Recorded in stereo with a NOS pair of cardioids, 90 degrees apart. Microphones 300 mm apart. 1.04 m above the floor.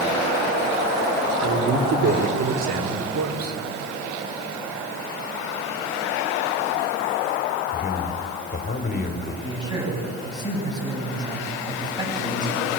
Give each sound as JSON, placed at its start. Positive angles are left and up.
{"t": 1.4, "sound": "a man speaking", "azimuth_deg": -55, "distance_m": 3.5}
{"t": 7.7, "sound": "a man speaking", "azimuth_deg": 30, "distance_m": 2.5}
{"t": 9.4, "sound": "a man speaking", "azimuth_deg": -15, "distance_m": 9.5}